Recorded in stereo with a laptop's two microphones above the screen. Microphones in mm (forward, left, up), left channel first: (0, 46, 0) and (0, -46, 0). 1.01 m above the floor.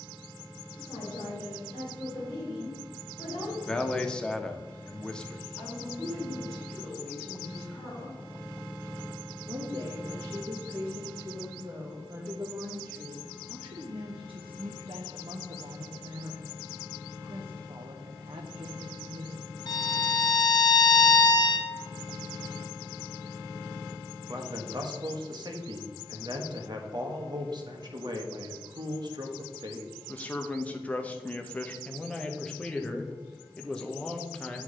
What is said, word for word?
Valet sat up and whispered, One day, when she was pacing to and fro under the lime tree, how she managed to sneak past a monk alive in the manor, crestfallen and abject as he listened. What they're thus supposed to say be, and then to have all hope snatched away by a cruel stroke of fate. The servants addressed me officially. And when I had persuaded her, it was a long time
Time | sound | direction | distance
0.8 | a woman speaking | 50° left (ahead or behind) | 3.5 m
3.7 | a man speaking | 10° left (ahead or behind) | 0.9 m
5.6 | a woman speaking | 5° left (ahead or behind) | 3 m
9.5 | a woman speaking | 40° right (ahead or behind) | 1.1 m
13.5 | a woman speaking | 65° right (ahead or behind) | 1.0 m
19.7 | a violin | 45° left (ahead or behind) | 0.8 m
24.3 | a man speaking | 50° right (ahead or behind) | 1.1 m
30.1 | a man speaking | 15° left (ahead or behind) | 0.7 m
31.9 | a man speaking | 10° left (ahead or behind) | 0.8 m